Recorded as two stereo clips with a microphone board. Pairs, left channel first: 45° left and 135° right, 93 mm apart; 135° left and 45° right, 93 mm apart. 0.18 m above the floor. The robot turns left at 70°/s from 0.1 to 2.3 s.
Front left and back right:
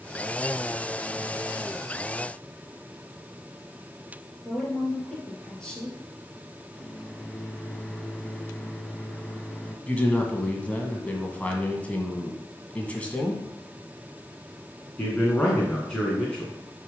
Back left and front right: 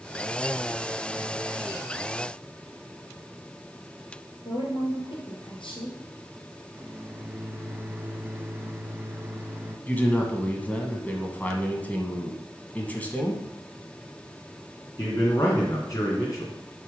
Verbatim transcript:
You do not believe that, that they will find anything interesting? You've been right about Jerry Mitchell.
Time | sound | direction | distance
4.5 | a woman speaking | 125° left | 3 m
6.7 | a microwave | 10° right | 0.8 m
9.9 | a man speaking | 95° left | 1.5 m
15.0 | a man speaking | 120° left | 1.8 m